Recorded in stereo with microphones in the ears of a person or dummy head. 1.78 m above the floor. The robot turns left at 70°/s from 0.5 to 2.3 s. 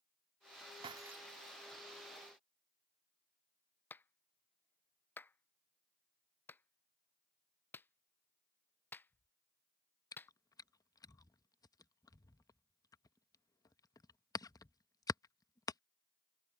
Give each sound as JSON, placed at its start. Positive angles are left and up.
{"t": 0.8, "sound": "breaking glass", "side_deg": -30}
{"t": 3.9, "sound": "a clap", "side_deg": 10}
{"t": 10.1, "sound": "chewing", "side_deg": 15}